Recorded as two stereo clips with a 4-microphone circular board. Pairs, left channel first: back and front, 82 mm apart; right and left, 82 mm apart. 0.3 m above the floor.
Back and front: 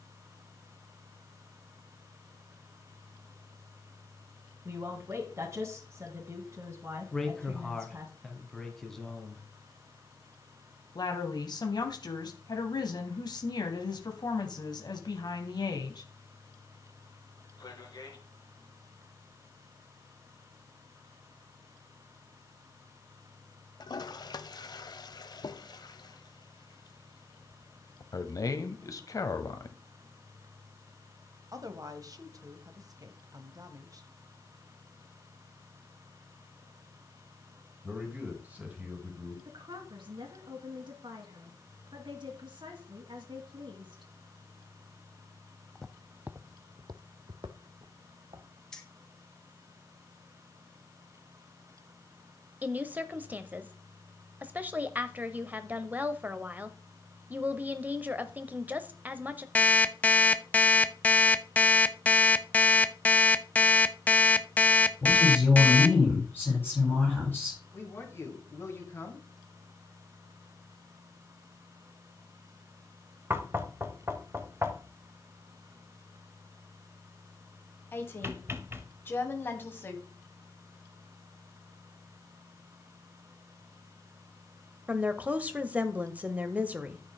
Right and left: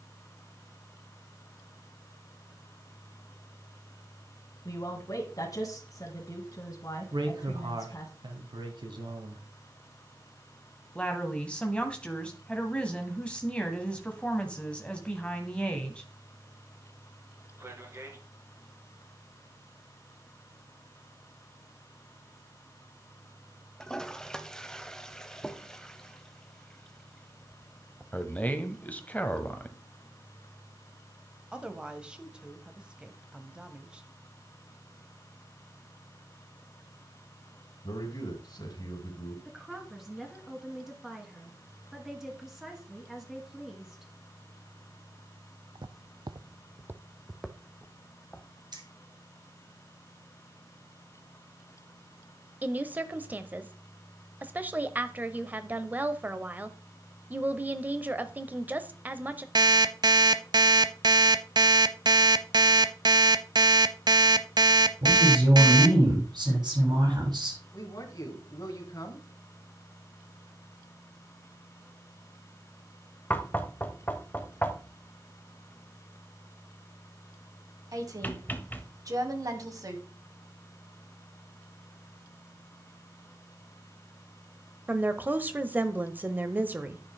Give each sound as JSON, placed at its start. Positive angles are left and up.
{"t": 4.7, "sound": "a woman speaking", "azimuth_deg": -50, "distance_m": 2.0}
{"t": 7.1, "sound": "a man speaking", "azimuth_deg": 95, "distance_m": 2.0}
{"t": 10.9, "sound": "a woman speaking", "azimuth_deg": -165, "distance_m": 1.6}
{"t": 17.6, "sound": "a man speaking", "azimuth_deg": 145, "distance_m": 3.5}
{"t": 23.8, "sound": "a toilet flushing", "azimuth_deg": -170, "distance_m": 0.7}
{"t": 28.1, "sound": "a man speaking", "azimuth_deg": -155, "distance_m": 1.3}
{"t": 31.5, "sound": "a woman speaking", "azimuth_deg": 15, "distance_m": 1.3}
{"t": 37.8, "sound": "a man speaking", "azimuth_deg": -70, "distance_m": 3.0}
{"t": 39.5, "sound": "a woman speaking", "azimuth_deg": 5, "distance_m": 2.5}
{"t": 45.8, "sound": "footsteps", "azimuth_deg": 100, "distance_m": 0.8}
{"t": 48.7, "sound": "keys jangling", "azimuth_deg": 100, "distance_m": 1.9}
{"t": 52.6, "sound": "a woman speaking", "azimuth_deg": 45, "distance_m": 1.0}
{"t": 59.5, "sound": "an alarm clock", "azimuth_deg": 110, "distance_m": 0.7}
{"t": 65.0, "sound": "a woman speaking", "azimuth_deg": 115, "distance_m": 7.0}
{"t": 67.7, "sound": "a man speaking", "azimuth_deg": -125, "distance_m": 3.0}
{"t": 73.3, "sound": "knocking", "azimuth_deg": -35, "distance_m": 0.9}
{"t": 77.9, "sound": "a woman speaking", "azimuth_deg": 120, "distance_m": 2.0}
{"t": 84.9, "sound": "a woman speaking", "azimuth_deg": 50, "distance_m": 1.0}